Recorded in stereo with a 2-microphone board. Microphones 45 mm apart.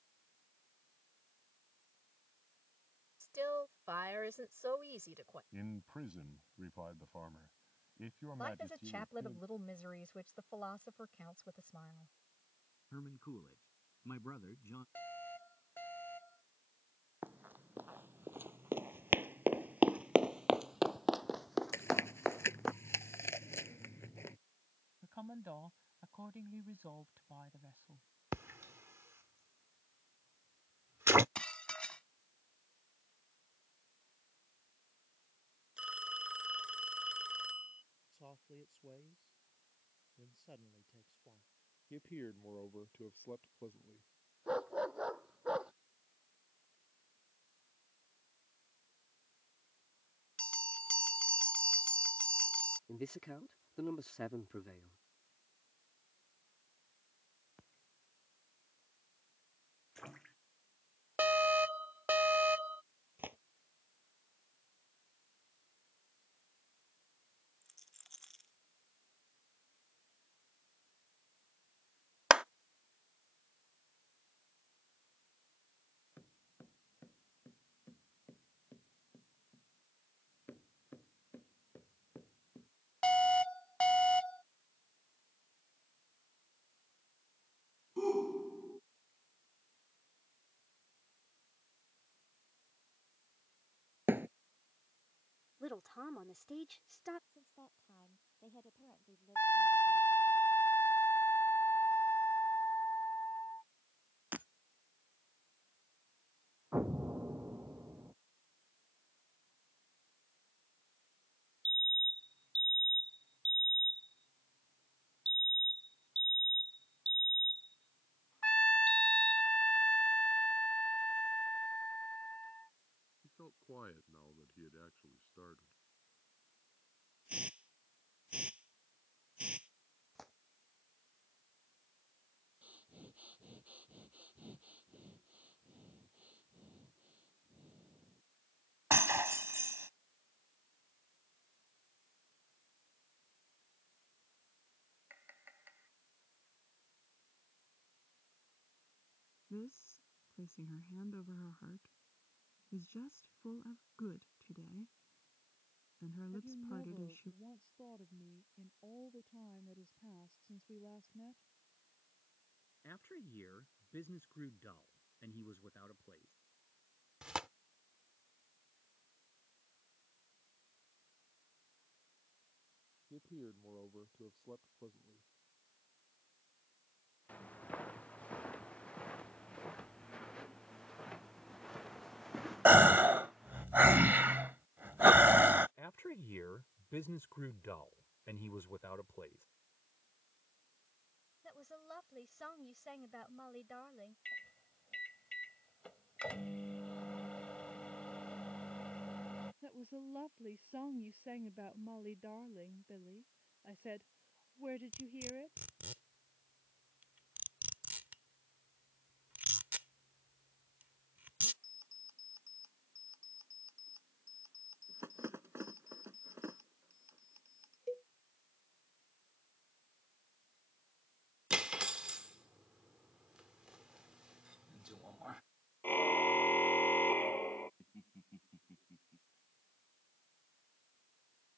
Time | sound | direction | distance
3.2 | a woman speaking | 70° right (ahead or behind) | ?
5.5 | a man speaking | 25° right (ahead or behind) | ?
8.4 | a woman speaking | 25° left (ahead or behind) | ?
12.9 | a man speaking | 80° left | ?
14.9 | an alarm | 45° left (ahead or behind) | ?
17.2 | running footsteps | 45° right (ahead or behind) | ?
21.7 | chewing | 70° left (ahead or behind) | ?
25.0 | a woman speaking | 50° right (ahead or behind) | ?
28.3 | a splash | 75° right (ahead or behind) | ?
31.4 | dishes clattering | 20° left (ahead or behind) | ?
35.8 | a phone ringing | 25° right (ahead or behind) | ?
38.1 | a man speaking | 5° right (ahead or behind) | ?
41.9 | a man speaking | 45° left (ahead or behind) | ?
44.5 | a dog barking | 25° right (ahead or behind) | ?
50.4 | a bell | 25° left (ahead or behind) | ?
52.9 | a man speaking | 15° left (ahead or behind) | ?
57.6 | a splash | 10° left (ahead or behind) | ?
61.2 | an alarm | 45° right (ahead or behind) | ?
63.2 | tearing paper | 50° right (ahead or behind) | ?
67.6 | a rattle | 5° left (ahead or behind) | ?
72.3 | a clap | 20° right (ahead or behind) | ?
76.2 | footsteps | 55° left (ahead or behind) | ?
83.0 | an alarm | 25° left (ahead or behind) | ?
88.0 | a shout | centre (ahead or behind) | ?
94.1 | a thud | 50° right (ahead or behind) | ?
95.6 | a woman speaking | 5° left (ahead or behind) | ?
97.3 | a woman speaking | 55° left (ahead or behind) | ?
99.3 | a trumpet | 70° left (ahead or behind) | ?
104.3 | breaking glass | 40° right (ahead or behind) | ?
106.7 | an explosion | 55° right (ahead or behind) | ?
111.7 | a fire alarm | 20° left (ahead or behind) | ?
118.4 | a trumpet | 30° left (ahead or behind) | ?
123.2 | a man speaking | 35° left (ahead or behind) | ?
127.3 | a hiss | 30° right (ahead or behind) | ?
130.2 | tearing paper | centre (ahead or behind) | ?
132.6 | breathing | 35° right (ahead or behind) | ?
138.9 | breaking glass | 70° right (ahead or behind) | ?
145.1 | tapping | 50° right (ahead or behind) | ?
149.5 | a woman speaking | 65° left (ahead or behind) | ?
156.3 | a woman speaking | 20° left (ahead or behind) | ?
162.8 | a man speaking | 60° left (ahead or behind) | ?
167.2 | tearing paper | 20° right (ahead or behind) | ?
173.1 | a man speaking | centre (ahead or behind) | ?
177.3 | footsteps | 35° left (ahead or behind) | ?
182.7 | a gasp | 50° right (ahead or behind) | ?
185.8 | a man speaking | 65° left (ahead or behind) | ?
191.4 | a woman speaking | 5° left (ahead or behind) | ?
194.2 | a microwave | 25° left (ahead or behind) | ?
199.6 | a woman speaking | 40° right (ahead or behind) | ?
204.9 | cutlery clinking | 45° right (ahead or behind) | ?
211.6 | an alarm clock | 80° right | ?
217.9 | a cowbell | centre (ahead or behind) | ?
221.5 | cutlery clinking | 20° right (ahead or behind) | ?
225.8 | a car horn | 45° left (ahead or behind) | ?
227.8 | laughter | 55° left (ahead or behind) | ?